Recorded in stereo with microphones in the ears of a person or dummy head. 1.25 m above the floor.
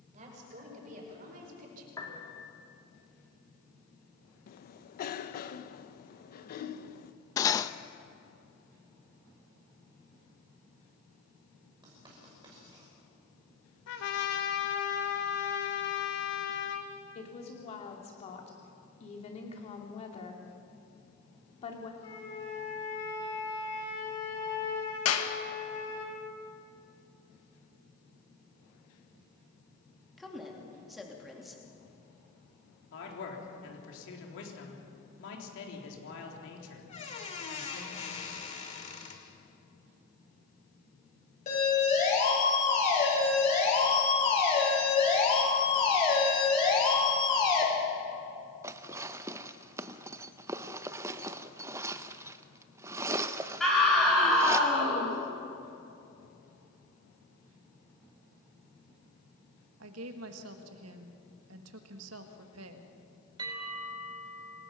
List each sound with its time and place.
0.1 s a woman speaking: 45° right (ahead or behind), 5.5 m; by 1.9 s 55° right (ahead or behind), 4.5 m
2.0 s a piano: 20° left (ahead or behind), 3 m
4.5 s a cough: 50° left (ahead or behind), 0.8 m
7.4 s cutlery clinking: 15° left (ahead or behind), 0.6 m
11.8 s writing: 25° right (ahead or behind), 6 m
13.9 s a trumpet: 70° left (ahead or behind), 1.8 m
17.1 s a woman speaking: 35° left (ahead or behind), 2.5 m
22.0 s a flute: 35° left (ahead or behind), 8 m
25.1 s a clap: 80° left, 1.4 m
30.2 s a woman speaking: centre (ahead or behind), 2.5 m
32.9 s a man speaking: 70° left (ahead or behind), 4 m
36.9 s a squeak: 40° left (ahead or behind), 2 m
41.5 s a siren: 45° left (ahead or behind), 8.5 m; by 47.7 s 25° left (ahead or behind), 5.5 m
48.6 s dishes clattering: 20° right (ahead or behind), 0.7 m
53.6 s a scream: centre (ahead or behind), 7.5 m
59.8 s a woman speaking: 85° right, 1.7 m
63.4 s a bell: 25° right (ahead or behind), 5 m